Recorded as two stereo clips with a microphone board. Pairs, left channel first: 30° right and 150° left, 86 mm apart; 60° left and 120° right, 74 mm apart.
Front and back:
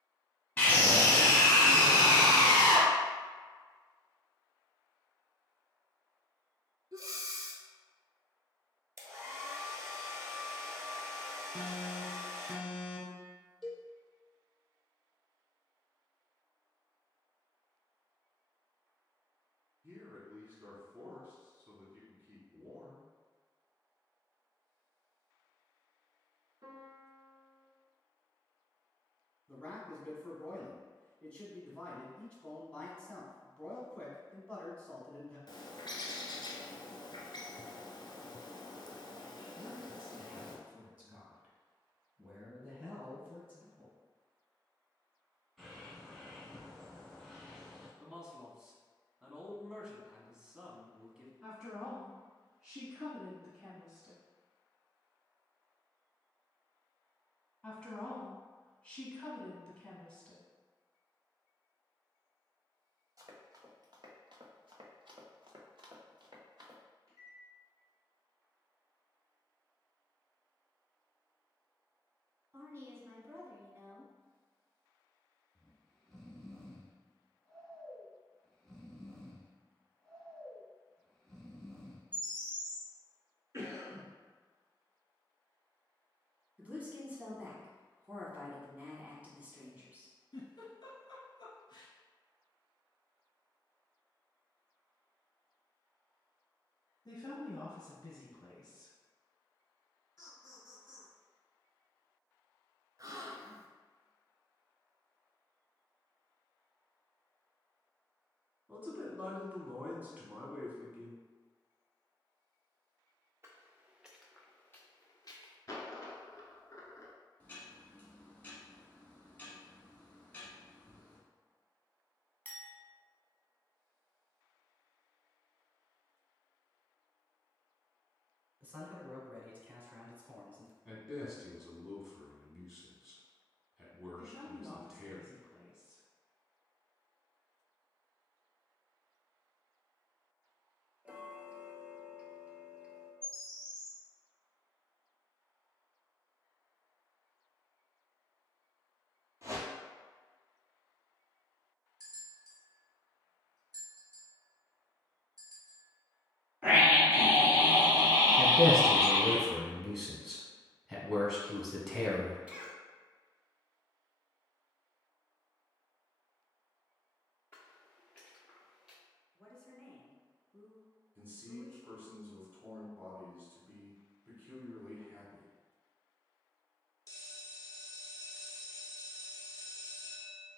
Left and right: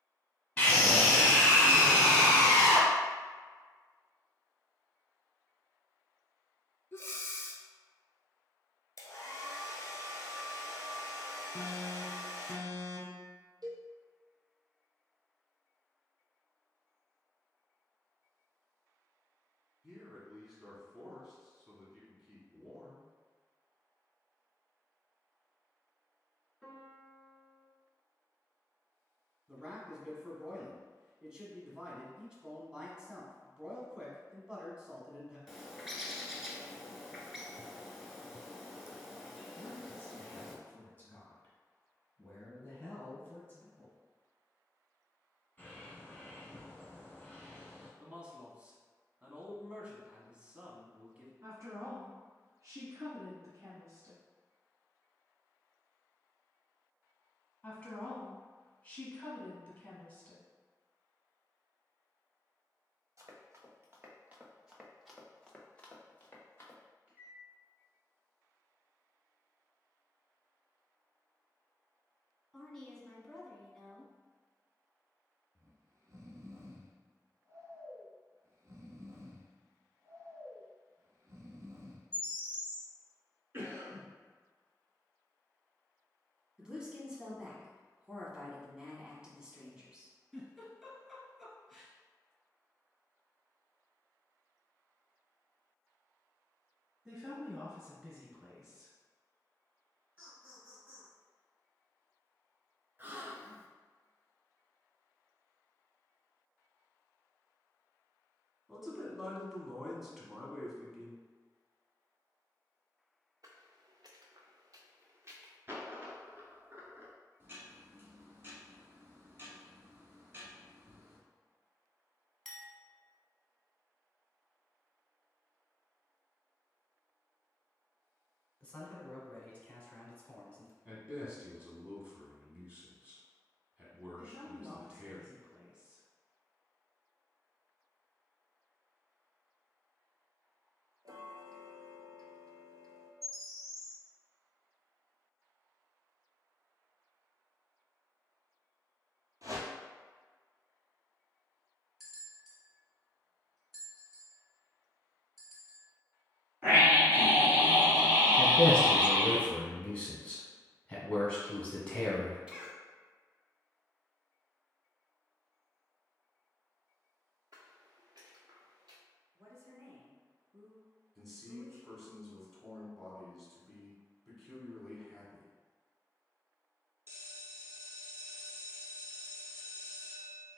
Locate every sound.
0.6 s a scream: 15° left, 1.2 m; by 2.9 s 80° right, 2.5 m
6.9 s breathing: 115° left, 0.6 m
9.0 s a hair dryer: 95° left, 1.0 m
11.6 s an alarm: 80° left, 0.8 m
13.6 s a cowbell: 115° right, 1.2 m
19.8 s a man speaking: 165° left, 1.1 m
26.6 s a piano: 145° left, 1.2 m
29.5 s a man speaking: 70° right, 1.0 m
35.5 s a bird: 35° right, 0.8 m
39.6 s a man speaking: 100° left, 1.7 m
45.6 s a bird: 65° left, 1.7 m
48.0 s a man speaking: 145° right, 1.0 m
51.4 s a woman speaking: 125° right, 1.6 m
57.6 s a woman speaking: 30° left, 1.1 m
63.2 s running footsteps: 165° right, 1.5 m; by 66.8 s 115° left, 1.7 m
67.1 s a microwave: 170° left, 2.0 m
72.5 s a woman speaking: 135° left, 1.3 m
75.5 s snoring: 110° right, 0.9 m
82.1 s a bird: 55° right, 1.1 m
83.5 s a cough: 170° right, 1.6 m
86.6 s a woman speaking: 175° right, 1.2 m
90.3 s a giggle: 40° right, 1.1 m
97.0 s a woman speaking: 45° right, 1.9 m
100.2 s laughter: 60° right, 1.9 m
103.0 s a gasp: 175° right, 0.6 m
108.7 s a man speaking: 160° left, 1.1 m
113.4 s footsteps: 155° right, 1.1 m; by 115.6 s 65° right, 1.2 m
115.7 s a dropped coin: 75° right, 0.9 m
117.4 s ticking: 90° right, 1.1 m
122.5 s a clink: 15° right, 0.9 m
128.6 s a man speaking: 105° left, 1.1 m
130.8 s a man speaking: 135° right, 1.3 m
134.2 s a woman speaking: 155° right, 1.1 m
141.1 s ticking: 135° right, 0.6 m
143.2 s a bird: 105° right, 1.2 m
149.4 s a whoosh: 160° right, 1.2 m
152.0 s a bell: 150° left, 1.9 m
156.6 s a scream: 155° right, 1.9 m
158.4 s a man speaking: 75° left, 1.3 m
162.5 s a cough: 165° right, 1.0 m
167.5 s footsteps: 95° right, 1.8 m; by 169.0 s 125° right, 1.7 m
169.3 s a woman speaking: 100° right, 1.4 m
171.2 s a man speaking: 140° left, 1.5 m
177.1 s a bell: 75° right, 0.9 m